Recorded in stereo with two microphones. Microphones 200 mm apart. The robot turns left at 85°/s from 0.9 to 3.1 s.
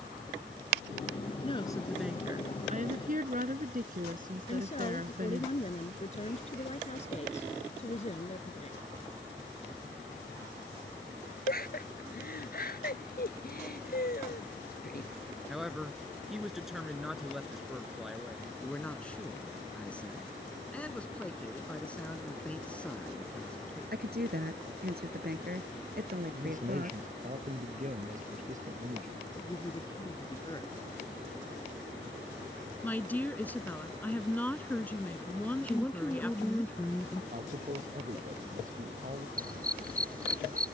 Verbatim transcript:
"No," said the banker, and it appeared rather ridiculous instead and of so fair the that he forty-one women returned to the White House gates to resume their picketing. However, he was determined not to let this bird fly away. "We're not sure," I said. Ed was placated by the sound of a faint sigh from the tree. "I could do that," answered the banker. "It's only three o'clock." Hallucinations often begin as persistent images that give you the clue to the earth. "My dear Isabella, I have not heard you make one inquiry after one." Octopus everything must be all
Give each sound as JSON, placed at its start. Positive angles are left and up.
{"t": 1.4, "sound": "a woman speaking", "azimuth_deg": 50}
{"t": 4.5, "sound": "a woman speaking", "side_deg": 35}
{"t": 11.5, "sound": "laughter", "side_deg": 50}
{"t": 15.5, "sound": "a man speaking", "side_deg": 0}
{"t": 18.6, "sound": "a man speaking", "side_deg": 5}
{"t": 23.9, "sound": "a woman speaking", "side_deg": -55}
{"t": 26.3, "sound": "a man speaking", "side_deg": -40}
{"t": 29.4, "sound": "a man speaking", "side_deg": 20}
{"t": 32.8, "sound": "a woman speaking", "side_deg": 10}
{"t": 35.6, "sound": "a woman speaking", "side_deg": 10}
{"t": 37.3, "sound": "a man speaking", "side_deg": -40}
{"t": 39.4, "sound": "a dog barking", "side_deg": -45}